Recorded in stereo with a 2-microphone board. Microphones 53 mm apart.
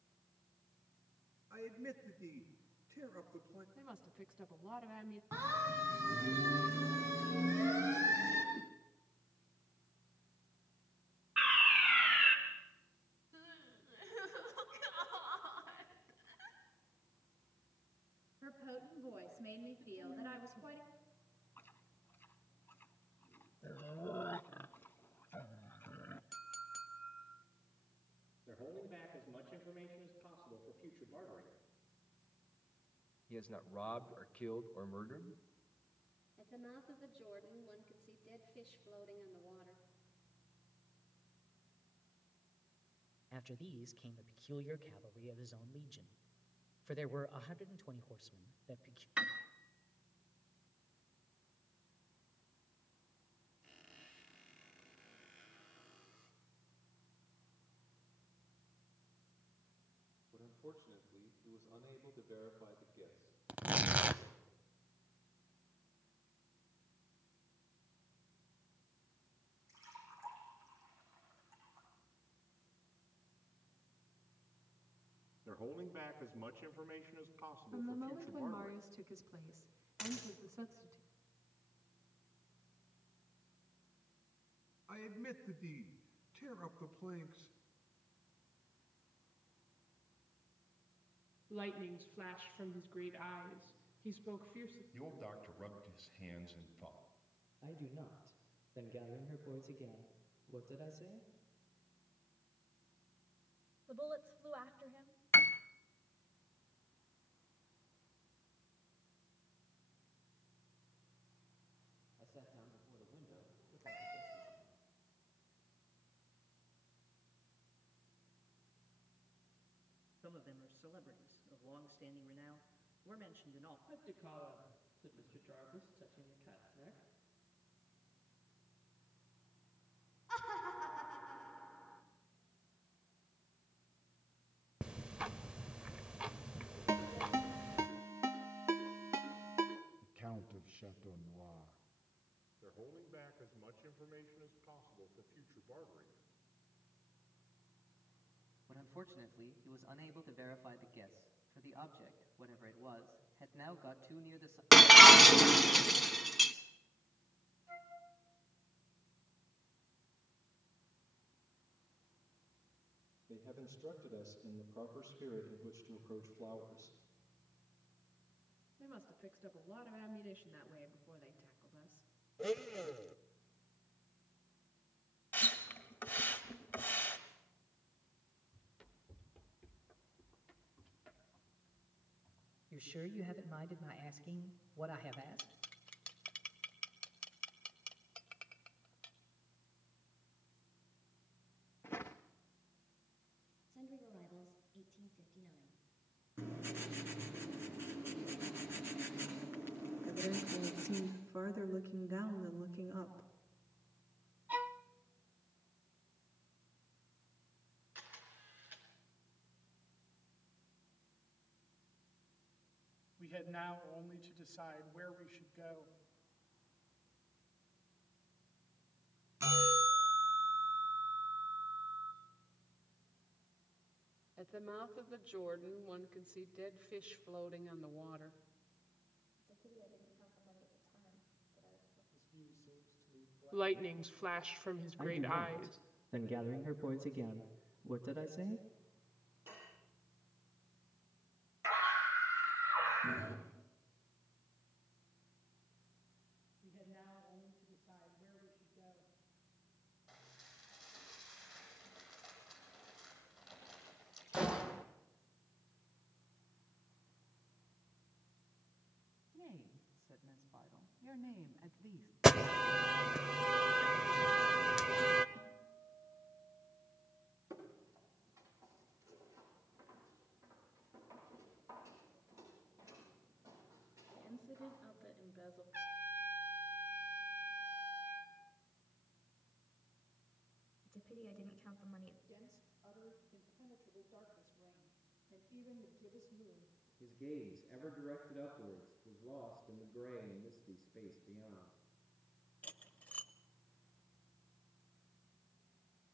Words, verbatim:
I admit the deed. Tear up the plan. They must have fixed up a lot of ammunition. Her potent voice made me feel that I was quite... They're holding back as much information as possible for future bartering. He has not robbed or killed or murdered? At the mouth of the Jordan, one could see dead fish floating in the water. After these came the peculiar cavalry of his own legion, for there were a hundred and twenty horsemen that pecu- But unfortunately, it was unable to verify the guess. They're holding back as much information as possible From for the moment future when bartering. Marius took his place, entered the substitute. I admit the deed. Tear up the planks. Lightnings flashed from his great eyes. He spoke fiercely. The old doctor rubbed his hands in thought. I do not. Then gathering her poise again, what did I say? The bullets flew after him. I sat down before the window without a Some of them are celebrities of long-standing renown. We're mentioned in all. What to call him? Said Mister Jarvis, touching the cat's neck. Count of Chateau Noir. They're holding back as much information as possible for future bartering. But unfortunately, he was unable to verify the guess, for the object, whatever it was, had now got too near the sun. They have instructed us in the proper spirit in which to approach flowers. They must have fixed up a lot of ammunition that way before they tackled us. You're sure you haven't minded my asking what I have asked? Sundry arrivals, eighteen fifty-nine. Evidently, it seemed farther looking down than looking up. We had now only to decide where we should go. At the mouth of the Jordan, one could see dead fish floating on the water. It's a pity I didn't count them up at the time, but I... His view seems to me quite... Lightnings flashed from his great eyes. Then gathering her poise again, what did I say? We had now only to decide where we should go. Name, said Miss Vital. Your name, at least. The incident of the embezzle. It's a pity I didn't count the money. Dense, utter, impenetrable darkness reigned, and even the gibbous moon. His gaze, ever directed upwards, was lost in the gray and misty space beyond.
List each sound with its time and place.
1.5 s a man speaking: 70° right (ahead or behind), 4.5 m
3.8 s a woman speaking: 20° right (ahead or behind), 2.5 m
5.3 s a siren: 50° right (ahead or behind), 4 m; by 8.4 s 70° right (ahead or behind), 7.5 m
8.5 s a whoosh: 35° left (ahead or behind), 1.5 m
11.4 s a fire alarm: 15° right (ahead or behind), 6 m
13.3 s crying: 65° right (ahead or behind), 3.5 m
18.4 s a woman speaking: 60° right (ahead or behind), 5 m
19.8 s a woman speaking: 75° right (ahead or behind), 5 m
21.6 s chewing: 45° left (ahead or behind), 0.5 m
26.3 s a clink: centre (ahead or behind), 1.2 m
28.5 s a man speaking: 15° right (ahead or behind), 6 m
33.3 s a man speaking: 20° left (ahead or behind), 1.2 m
36.4 s a woman speaking: 15° right (ahead or behind), 4 m
43.3 s a man speaking: centre (ahead or behind), 0.9 m
49.2 s a piano: 20° right (ahead or behind), 1.6 m
53.6 s a squeak: 10° right (ahead or behind), 4 m
60.3 s a man speaking: 80° right, 7.5 m
63.5 s tearing paper: 30° right (ahead or behind), 0.6 m
69.7 s a splash: 80° right, 8.5 m
75.5 s a man speaking: 55° right (ahead or behind), 3 m
77.7 s a woman speaking: 65° right (ahead or behind), 3 m
80.0 s a dropped coin: 15° right (ahead or behind), 8.5 m
84.9 s a man speaking: 20° right (ahead or behind), 2.5 m
91.5 s a woman speaking: 30° right (ahead or behind), 5 m
94.9 s a man speaking: 10° right (ahead or behind), 6.5 m
97.6 s a man speaking: 65° right (ahead or behind), 7.5 m
103.9 s a woman speaking: 35° right (ahead or behind), 1.1 m
105.3 s a piano: 45° left (ahead or behind), 0.5 m
112.2 s a man speaking: 60° right (ahead or behind), 7 m
113.6 s a cat meowing: 75° right (ahead or behind), 5 m
120.2 s a man speaking: 40° right (ahead or behind), 3.5 m
123.9 s a woman speaking: 35° right (ahead or behind), 5 m
130.3 s laughter: centre (ahead or behind), 3 m
134.8 s ticking: 20° right (ahead or behind), 0.5 m
136.9 s a ringtone: 65° right (ahead or behind), 1.5 m
140.0 s a man speaking: 25° right (ahead or behind), 1.2 m
142.6 s a man speaking: 55° right (ahead or behind), 4 m
148.7 s a man speaking: 55° right (ahead or behind), 2.5 m
154.7 s breaking glass: centre (ahead or behind), 1.2 m
157.7 s a flute: 65° right (ahead or behind), 4 m
163.3 s a man speaking: 80° right, 7.5 m
168.8 s a woman speaking: 35° right (ahead or behind), 4.5 m
172.4 s a blender: 5° left (ahead or behind), 0.7 m
175.3 s a splash: 30° left (ahead or behind), 1.9 m
178.5 s running footsteps: 5° left (ahead or behind), 3 m; by 182.5 s 20° right (ahead or behind), 5 m
182.7 s a man speaking: 25° right (ahead or behind), 1.6 m
185.1 s cutlery clinking: 20° left (ahead or behind), 0.8 m
191.8 s footsteps: 45° left (ahead or behind), 1.3 m
193.7 s a woman speaking: 5° right (ahead or behind), 6 m
196.4 s writing: 45° right (ahead or behind), 4 m
200.1 s a woman speaking: 60° right (ahead or behind), 3.5 m
204.5 s a violin: 35° right (ahead or behind), 0.6 m
207.9 s a camera shutter: 35° right (ahead or behind), 4 m
213.2 s a man speaking: 5° left (ahead or behind), 2 m
219.4 s a bell: 60° right (ahead or behind), 1.6 m
224.4 s a woman speaking: 25° right (ahead or behind), 1.4 m
229.4 s a woman speaking: 75° right (ahead or behind), 10 m
232.1 s a man speaking: 85° right, 9.5 m
233.5 s a woman speaking: 20° right (ahead or behind), 0.9 m
235.0 s a man speaking: 40° right (ahead or behind), 1.9 m
239.5 s dishes clattering: 50° right (ahead or behind), 7 m
241.6 s a scream: 75° right (ahead or behind), 9.5 m
246.6 s a man speaking: 25° right (ahead or behind), 5.5 m
250.1 s dishes clattering: 15° right (ahead or behind), 9 m
254.3 s a gunshot: 20° right (ahead or behind), 2 m
259.3 s a woman speaking: 55° right (ahead or behind), 2 m
262.2 s an alarm: 10° right (ahead or behind), 1.1 m
265.4 s a guitar: 80° right, 7 m
267.5 s footsteps: 85° right, 9 m; by 274.8 s 90° right, 13.5 m
274.1 s a woman speaking: 15° right (ahead or behind), 4.5 m
275.7 s a trumpet: 50° right (ahead or behind), 2.5 m
280.9 s a woman speaking: 10° left (ahead or behind), 3 m
282.3 s a woman speaking: 80° right, 8.5 m
287.0 s a man speaking: centre (ahead or behind), 5 m
292.6 s cutlery clinking: 25° left (ahead or behind), 0.7 m